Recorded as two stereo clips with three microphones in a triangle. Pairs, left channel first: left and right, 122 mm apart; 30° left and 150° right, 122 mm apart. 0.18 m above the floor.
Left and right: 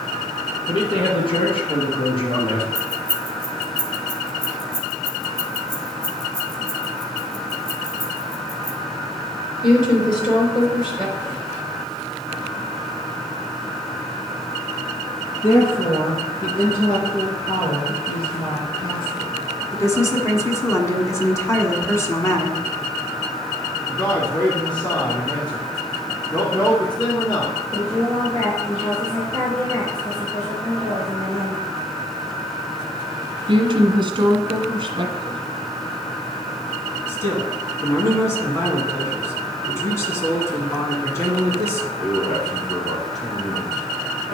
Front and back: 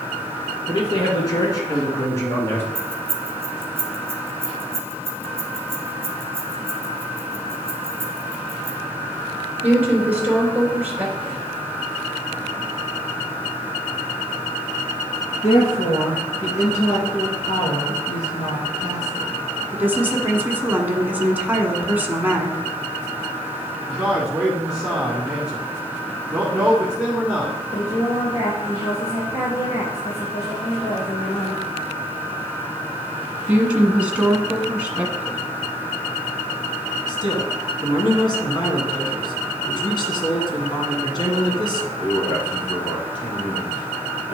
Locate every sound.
0.7 s a man speaking: 60° left, 2.5 m; by 2.6 s 100° left, 2.5 m
2.8 s keys jangling: 140° left, 3 m
9.6 s a woman speaking: 135° left, 3 m
15.4 s a woman speaking: 50° left, 3.5 m
19.7 s a woman speaking: 140° left, 1.3 m
23.9 s a man speaking: 130° left, 2 m
27.7 s a woman speaking: 30° left, 3.5 m
33.5 s a woman speaking: 80° right, 1.3 m
37.1 s a man speaking: 40° left, 2 m
42.0 s a man speaking: 80° left, 3.5 m